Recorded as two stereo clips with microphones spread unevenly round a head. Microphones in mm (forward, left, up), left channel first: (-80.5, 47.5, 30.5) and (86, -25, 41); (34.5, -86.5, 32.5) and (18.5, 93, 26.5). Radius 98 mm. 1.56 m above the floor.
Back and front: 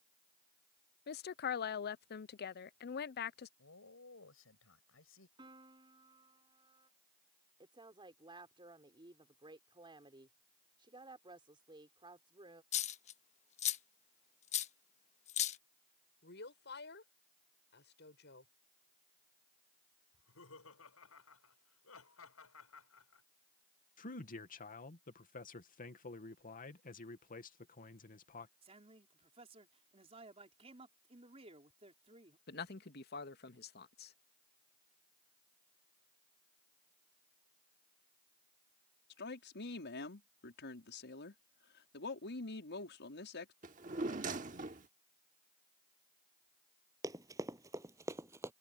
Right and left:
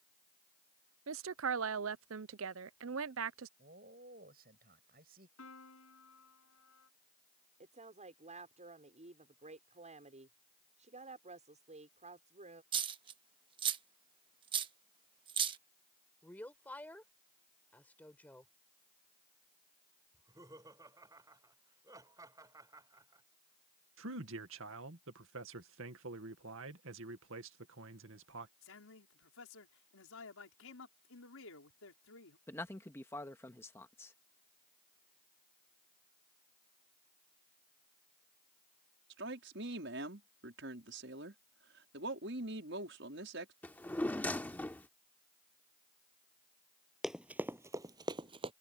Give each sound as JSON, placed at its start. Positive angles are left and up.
{"t": 1.1, "sound": "a woman speaking", "azimuth_deg": 120}
{"t": 3.6, "sound": "a man speaking", "azimuth_deg": 140}
{"t": 5.4, "sound": "a piano", "azimuth_deg": -90}
{"t": 7.6, "sound": "a woman speaking", "azimuth_deg": 40}
{"t": 12.7, "sound": "a dropped coin", "azimuth_deg": 140}
{"t": 16.2, "sound": "a woman speaking", "azimuth_deg": -165}
{"t": 20.1, "sound": "laughter", "azimuth_deg": 170}
{"t": 24.0, "sound": "a man speaking", "azimuth_deg": 110}
{"t": 28.6, "sound": "a man speaking", "azimuth_deg": -85}
{"t": 32.5, "sound": "a man speaking", "azimuth_deg": -165}
{"t": 39.1, "sound": "a woman speaking", "azimuth_deg": 125}
{"t": 43.6, "sound": "a drawer", "azimuth_deg": -10}
{"t": 47.0, "sound": "running footsteps", "azimuth_deg": 5}